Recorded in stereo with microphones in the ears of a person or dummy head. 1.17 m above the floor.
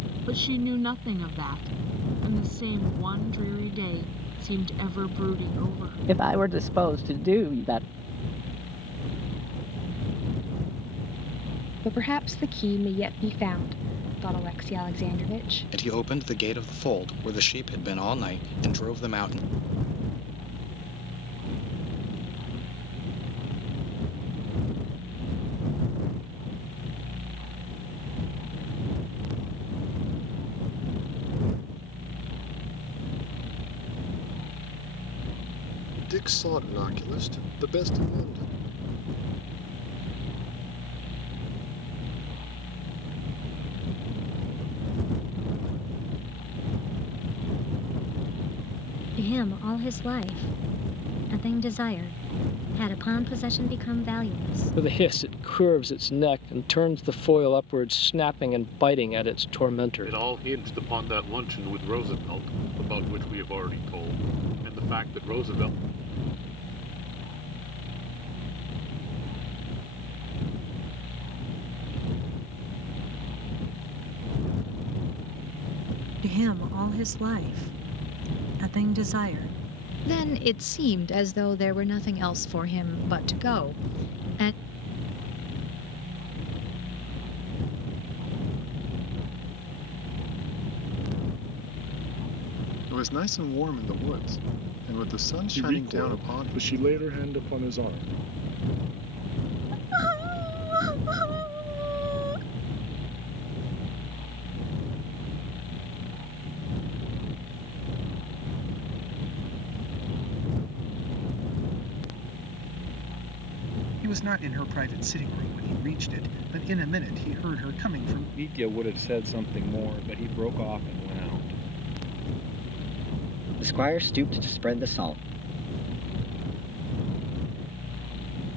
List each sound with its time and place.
0.3 s a woman speaking: 20° right (ahead or behind)
6.1 s a man speaking: 5° right (ahead or behind)
11.8 s a woman speaking: 5° left (ahead or behind)
15.7 s a man speaking: 25° left (ahead or behind)
36.1 s a man speaking: 75° left (ahead or behind)
49.2 s a woman speaking: 10° left (ahead or behind)
54.8 s a man speaking: 30° left (ahead or behind)
60.0 s a man speaking: 15° right (ahead or behind)
76.2 s a woman speaking: 75° right (ahead or behind)
80.1 s a woman speaking: 60° left (ahead or behind)
92.9 s a man speaking: 85° left
95.5 s a man speaking: 55° right (ahead or behind)
99.7 s crying: 15° right (ahead or behind)
114.0 s a man speaking: 55° right (ahead or behind)
118.4 s a man speaking: 5° right (ahead or behind)
123.6 s a man speaking: 10° right (ahead or behind)